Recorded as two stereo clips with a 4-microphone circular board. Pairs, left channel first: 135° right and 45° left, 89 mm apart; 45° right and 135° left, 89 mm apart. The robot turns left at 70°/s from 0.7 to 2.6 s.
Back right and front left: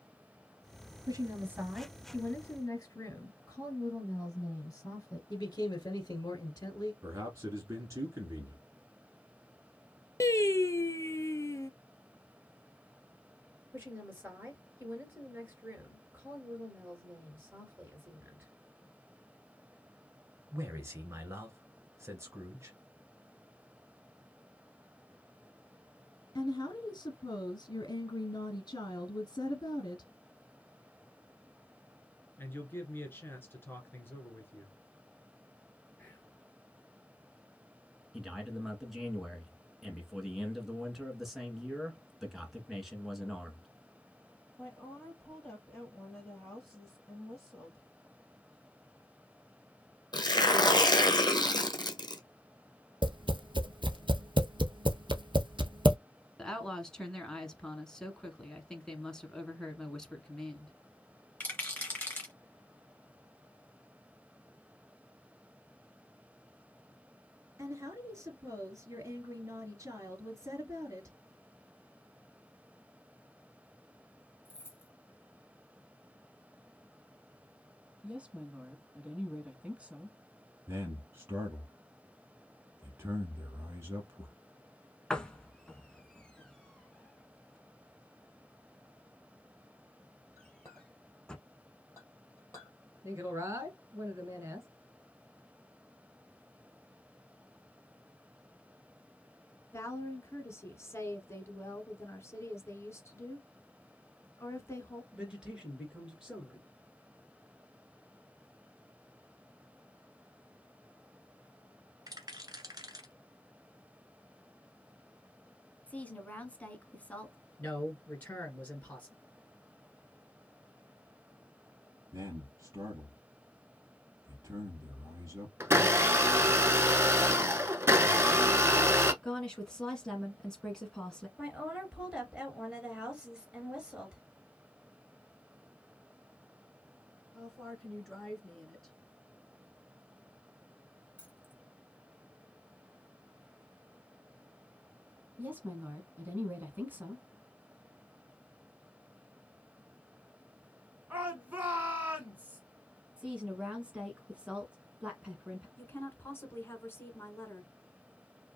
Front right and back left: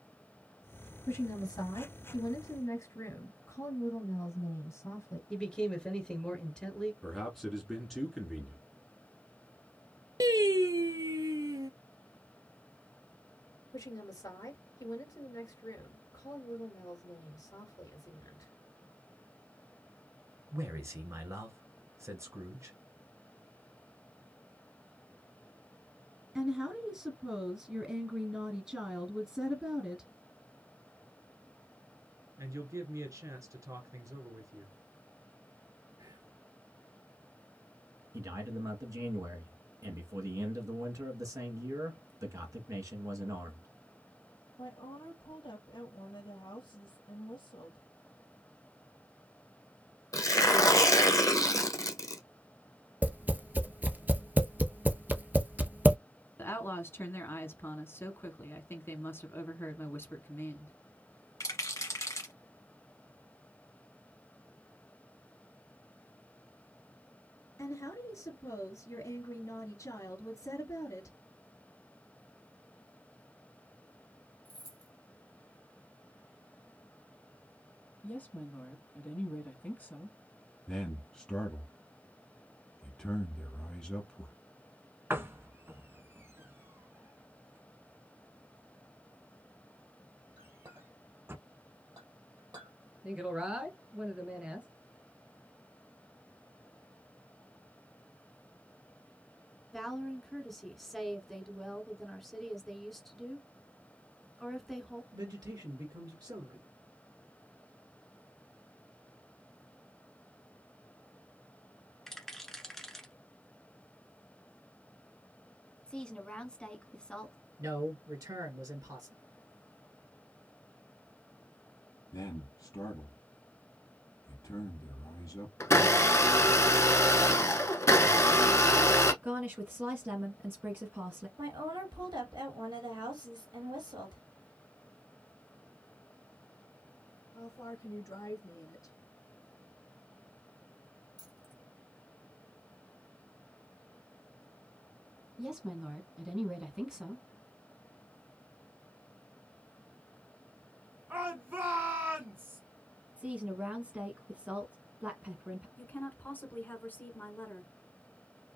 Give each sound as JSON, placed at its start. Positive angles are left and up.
{"t": 1.1, "sound": "a woman speaking", "azimuth_deg": 25, "distance_m": 1.5}
{"t": 5.3, "sound": "a man speaking", "azimuth_deg": -120, "distance_m": 1.3}
{"t": 7.0, "sound": "a man speaking", "azimuth_deg": 40, "distance_m": 1.3}
{"t": 10.2, "sound": "singing", "azimuth_deg": 175, "distance_m": 0.5}
{"t": 13.7, "sound": "a woman speaking", "azimuth_deg": -15, "distance_m": 2.5}
{"t": 20.5, "sound": "a man speaking", "azimuth_deg": 90, "distance_m": 1.7}
{"t": 26.4, "sound": "a woman speaking", "azimuth_deg": -150, "distance_m": 1.5}
{"t": 32.4, "sound": "a man speaking", "azimuth_deg": 170, "distance_m": 1.6}
{"t": 36.0, "sound": "whispering", "azimuth_deg": 155, "distance_m": 2.5}
{"t": 38.1, "sound": "a man speaking", "azimuth_deg": 130, "distance_m": 1.5}
{"t": 44.6, "sound": "a woman speaking", "azimuth_deg": -55, "distance_m": 2.0}
{"t": 50.1, "sound": "tearing paper", "azimuth_deg": -95, "distance_m": 1.0}
{"t": 53.0, "sound": "tapping", "azimuth_deg": 65, "distance_m": 0.6}
{"t": 56.4, "sound": "a woman speaking", "azimuth_deg": -60, "distance_m": 1.4}
{"t": 61.4, "sound": "a rattle", "azimuth_deg": -75, "distance_m": 2.0}
{"t": 67.6, "sound": "a woman speaking", "azimuth_deg": -5, "distance_m": 2.5}
{"t": 74.5, "sound": "keys jangling", "azimuth_deg": 165, "distance_m": 1.7}
{"t": 78.0, "sound": "a woman speaking", "azimuth_deg": -10, "distance_m": 1.6}
{"t": 80.7, "sound": "a man speaking", "azimuth_deg": 25, "distance_m": 1.1}
{"t": 85.1, "sound": "a door slam", "azimuth_deg": 155, "distance_m": 0.8}
{"t": 90.4, "sound": "a clink", "azimuth_deg": 170, "distance_m": 1.9}
{"t": 93.0, "sound": "a woman speaking", "azimuth_deg": 65, "distance_m": 1.9}
{"t": 99.7, "sound": "a woman speaking", "azimuth_deg": -135, "distance_m": 1.2}
{"t": 105.1, "sound": "a man speaking", "azimuth_deg": 125, "distance_m": 2.5}
{"t": 112.1, "sound": "a rattle", "azimuth_deg": 40, "distance_m": 1.0}
{"t": 115.9, "sound": "a woman speaking", "azimuth_deg": -105, "distance_m": 1.1}
{"t": 117.6, "sound": "a man speaking", "azimuth_deg": 160, "distance_m": 2.0}
{"t": 122.1, "sound": "a man speaking", "azimuth_deg": 0, "distance_m": 2.5}
{"t": 125.6, "sound": "a blender", "azimuth_deg": -5, "distance_m": 0.7}
{"t": 129.2, "sound": "a woman speaking", "azimuth_deg": 150, "distance_m": 1.1}
{"t": 131.4, "sound": "a woman speaking", "azimuth_deg": 125, "distance_m": 3.0}
{"t": 137.3, "sound": "a woman speaking", "azimuth_deg": -50, "distance_m": 2.0}
{"t": 141.2, "sound": "keys jangling", "azimuth_deg": 160, "distance_m": 1.6}
{"t": 145.4, "sound": "a woman speaking", "azimuth_deg": 65, "distance_m": 1.4}
{"t": 151.1, "sound": "a shout", "azimuth_deg": 95, "distance_m": 1.8}
{"t": 153.2, "sound": "a woman speaking", "azimuth_deg": 95, "distance_m": 1.1}
{"t": 155.8, "sound": "a woman speaking", "azimuth_deg": -95, "distance_m": 1.4}